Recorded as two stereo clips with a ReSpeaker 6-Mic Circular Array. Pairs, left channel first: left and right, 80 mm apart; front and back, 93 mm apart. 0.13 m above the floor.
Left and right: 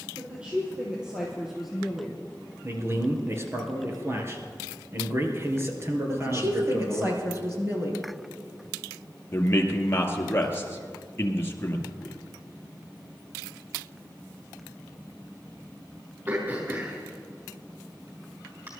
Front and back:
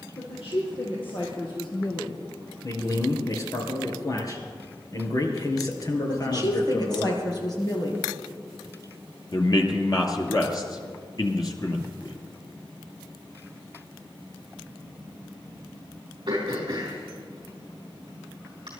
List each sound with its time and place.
0.2 s a woman speaking: 15° right, 4 m; by 2.2 s 10° left, 1.5 m
2.6 s a man speaking: 40° right, 2.5 m
6.1 s a woman speaking: 40° right, 4 m
9.3 s a man speaking: 35° left, 2 m
16.3 s throat clearing: 145° right, 4.5 m